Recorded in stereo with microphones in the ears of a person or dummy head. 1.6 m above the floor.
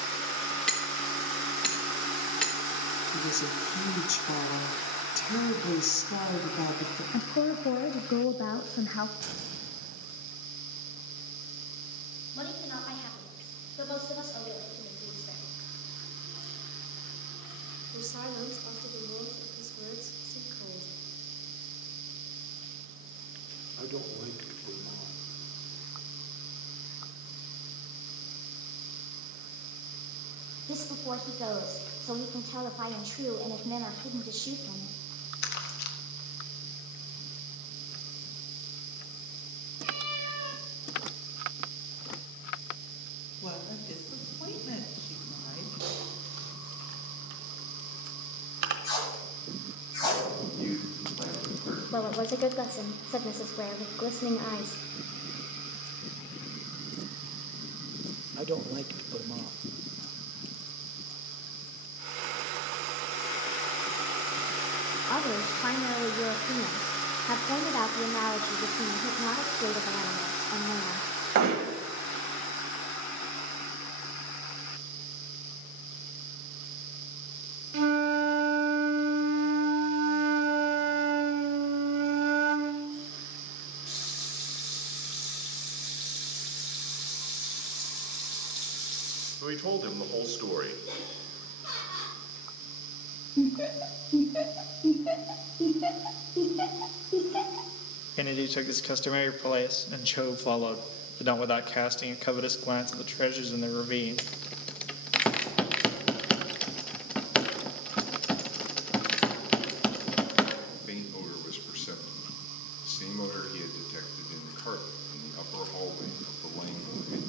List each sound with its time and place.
0.7 s hammering: 5° left (ahead or behind), 1.6 m
3.1 s a woman speaking: 55° left (ahead or behind), 1.2 m
7.1 s a woman speaking: 75° left (ahead or behind), 0.5 m
9.2 s an explosion: 75° right (ahead or behind), 1.1 m
12.3 s a woman speaking: 35° left (ahead or behind), 3.5 m
17.9 s a woman speaking: 80° right, 1.1 m
23.8 s a man speaking: 65° right (ahead or behind), 1.4 m
30.7 s a woman speaking: 20° right (ahead or behind), 1.6 m
35.4 s crumpling: 60° left (ahead or behind), 1.4 m
39.8 s a cat meowing: 10° right (ahead or behind), 6 m
43.4 s a woman speaking: 40° left (ahead or behind), 2 m
45.8 s typing on a keyboard: 60° right (ahead or behind), 1.1 m
48.8 s tape being pulled: 25° left (ahead or behind), 3.5 m
50.5 s a man speaking: 20° left (ahead or behind), 2.5 m
51.9 s a woman speaking: 25° left (ahead or behind), 0.6 m
58.4 s a man speaking: 25° right (ahead or behind), 0.5 m
65.1 s a woman speaking: 15° left (ahead or behind), 0.7 m
71.3 s hammering: 60° right (ahead or behind), 1.2 m
77.7 s a flute: 70° right (ahead or behind), 0.7 m
83.8 s a running tap: 5° left (ahead or behind), 4.5 m
89.4 s a man speaking: 70° right (ahead or behind), 1.1 m
90.8 s laughter: 25° left (ahead or behind), 6 m
93.4 s laughter: 5° left (ahead or behind), 0.8 m
98.2 s a man speaking: 30° left (ahead or behind), 0.6 m
104.2 s a rattle: 10° left (ahead or behind), 0.6 m
110.7 s a man speaking: 45° left (ahead or behind), 1.3 m